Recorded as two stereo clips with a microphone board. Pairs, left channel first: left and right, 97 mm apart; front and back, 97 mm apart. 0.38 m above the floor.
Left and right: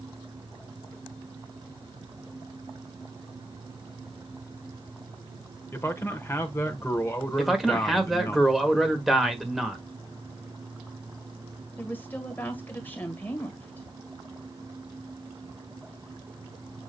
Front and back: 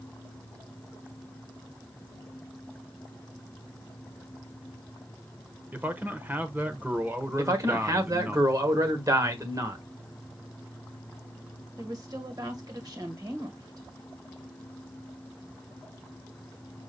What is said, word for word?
If I cannot have that girl, I would rather die. If I cannot have that not. girl, I would rather die than not. There was still a basket of champagne left.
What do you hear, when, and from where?
5.7 s a man speaking: 125° left, 1.0 m
7.4 s a man speaking: straight behind, 1.3 m
11.8 s a woman speaking: 155° left, 1.8 m